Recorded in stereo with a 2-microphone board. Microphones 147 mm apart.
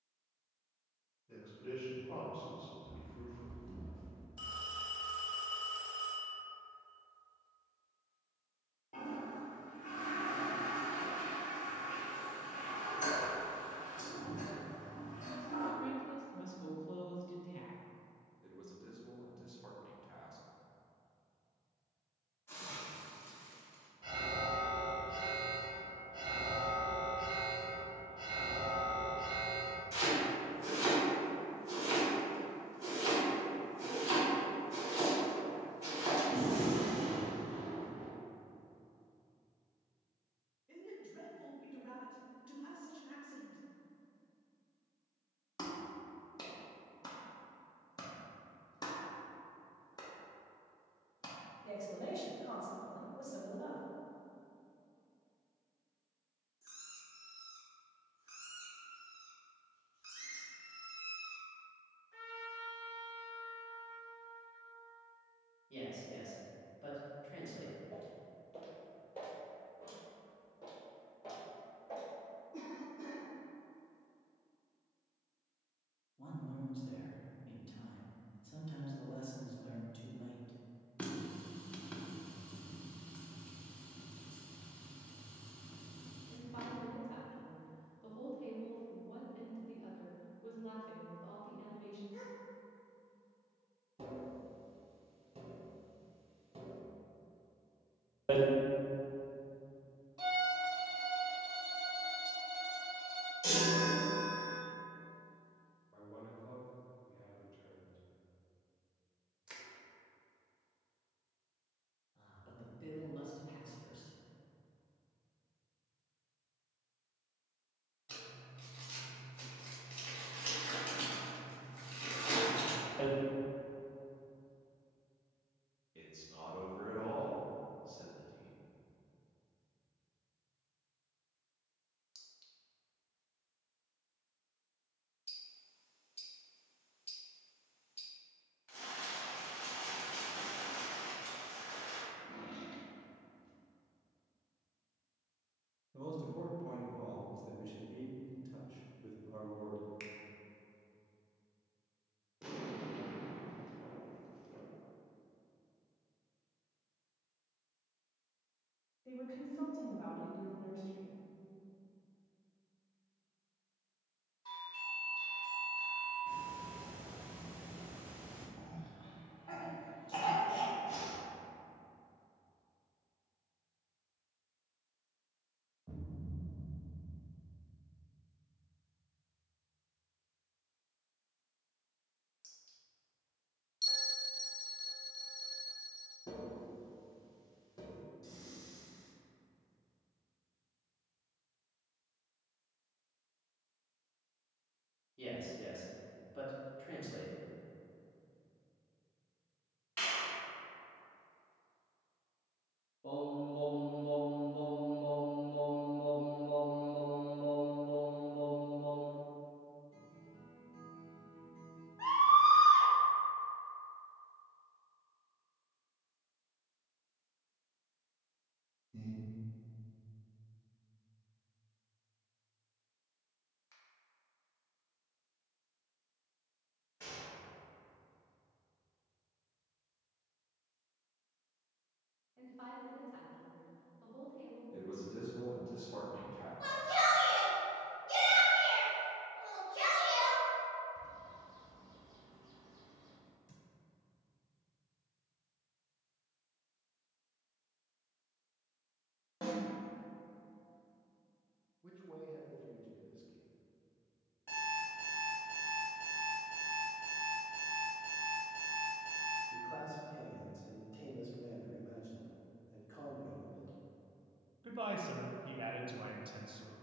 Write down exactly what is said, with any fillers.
The expedition promises to be fruitful. Franklin's must feel clothed in tact. It was a dismal and disheartening task. Isn't it dreadful, Peter Rabbit, to have such an accident? The explanation, consequently, was simple enough. Yes, yes, but translate. One learns there, in time, and sometimes the lesson is learned too late. In five minutes afterward, the whole table from one end to the other was laughing with all the animation. By one o'clock, we had returned. Ah, but the bill must pass first. It's not over at all, said the dean. The most important point of all is that we should keep in touch with our Lord. They were consulting about it in the nursery. Yes, yes, but translate. Bom bom bom bom bom bom bom bom bom bom bom bom bom. Mm. In five minutes afterward, the whole table... It was a dismal and disheartening task. I'll kill you! Get out here! I'll kill you! Which way had the fugitive escaped? We clasped hands in the tamest manner imaginable, and calmly omitted. Goodbye, sir, he added to my intense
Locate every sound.
1.3 s a man speaking: 30° left (ahead or behind), 1.5 m; by 3.6 s 85° left, 1.0 m
2.9 s running footsteps: 15° left (ahead or behind), 1.4 m; by 4.2 s 5° left (ahead or behind), 2.5 m
4.4 s a phone ringing: 35° right (ahead or behind), 0.9 m
8.9 s a toilet flushing: 65° left (ahead or behind), 0.8 m
15.8 s a woman speaking: 60° left (ahead or behind), 0.8 m
18.4 s a man speaking: 5° right (ahead or behind), 1.0 m
22.5 s a hiss: 15° left (ahead or behind), 0.8 m
24.0 s an alarm: 35° right (ahead or behind), 0.6 m
29.9 s chopping: 25° right (ahead or behind), 1.5 m
36.3 s a gunshot: 45° left (ahead or behind), 1.6 m
40.7 s a man speaking: 10° right (ahead or behind), 1.5 m
45.6 s a clap: 30° left (ahead or behind), 0.7 m
51.6 s a woman speaking: 25° left (ahead or behind), 1.5 m
56.6 s a squeak: 25° right (ahead or behind), 1.9 m
62.1 s a trumpet: 5° right (ahead or behind), 1.6 m
65.7 s a man speaking: 60° left (ahead or behind), 1.4 m
67.9 s footsteps: 10° right (ahead or behind), 1.5 m; by 72.1 s 30° left (ahead or behind), 3 m
72.5 s a cough: 25° right (ahead or behind), 1.0 m
76.2 s a man speaking: 40° left (ahead or behind), 1.0 m
81.0 s a running tap: 10° left (ahead or behind), 0.5 m
86.3 s a woman speaking: 55° left (ahead or behind), 1.2 m
92.1 s a gasp: 55° left (ahead or behind), 0.9 m
94.0 s tapping: 45° right (ahead or behind), 0.6 m
98.3 s hammering: 30° right (ahead or behind), 0.7 m
100.2 s a violin: 35° right (ahead or behind), 0.6 m
103.4 s a chime: 25° left (ahead or behind), 1.3 m
105.9 s a man speaking: 30° left (ahead or behind), 1.7 m
109.5 s crushing: 5° right (ahead or behind), 0.6 m
112.2 s a man speaking: 35° left (ahead or behind), 1.1 m
118.1 s crumpling: 10° left (ahead or behind), 1.5 m
123.0 s hammering: 5° left (ahead or behind), 0.9 m
126.0 s a man speaking: 35° right (ahead or behind), 1.6 m
132.2 s a clink: 5° right (ahead or behind), 0.7 m
135.3 s ticking: 45° left (ahead or behind), 0.9 m
138.7 s crumpling: 10° left (ahead or behind), 1.5 m
142.1 s a drawer: 35° left (ahead or behind), 1.1 m
145.9 s a man speaking: 25° right (ahead or behind), 0.8 m
150.0 s a finger snap: centre (ahead or behind), 0.6 m
152.4 s an explosion: 5° right (ahead or behind), 0.6 m
159.1 s a woman speaking: 25° left (ahead or behind), 1.4 m
164.4 s a doorbell: 35° left (ahead or behind), 1.3 m
166.3 s ticking: 10° right (ahead or behind), 0.5 m
168.6 s a cough: 35° left (ahead or behind), 1.0 m
170.9 s a whoosh: 55° left (ahead or behind), 0.9 m
175.9 s a thud: 25° right (ahead or behind), 0.7 m
182.4 s a clink: 10° left (ahead or behind), 1.0 m
183.8 s a bell: centre (ahead or behind), 0.5 m
186.3 s tapping: 30° left (ahead or behind), 0.5 m
188.2 s breathing: 30° left (ahead or behind), 0.7 m
195.2 s a man speaking: 45° left (ahead or behind), 1.5 m
200.0 s a clap: 15° left (ahead or behind), 1.9 m
203.0 s singing: 75° left (ahead or behind), 0.8 m
209.9 s a guitar: 45° left (ahead or behind), 1.9 m
212.0 s a scream: 25° left (ahead or behind), 1.4 m
218.9 s breathing: 30° right (ahead or behind), 1.7 m
223.7 s a finger snap: 20° left (ahead or behind), 0.9 m
227.0 s a gunshot: 20° left (ahead or behind), 1.7 m
232.4 s a woman speaking: 15° right (ahead or behind), 1.9 m
234.7 s a man speaking: 55° left (ahead or behind), 0.8 m
236.6 s a shout: 30° left (ahead or behind), 1.6 m
240.9 s a bird: 25° right (ahead or behind), 0.9 m
243.2 s a crack: 70° left (ahead or behind), 1.2 m
249.4 s a snare drum: 30° left (ahead or behind), 1.3 m
251.8 s a man speaking: 10° right (ahead or behind), 0.9 m
254.5 s an alarm clock: 20° left (ahead or behind), 2.0 m
259.5 s a man speaking: 20° left (ahead or behind), 1.6 m
264.6 s a man speaking: 40° right (ahead or behind), 0.5 m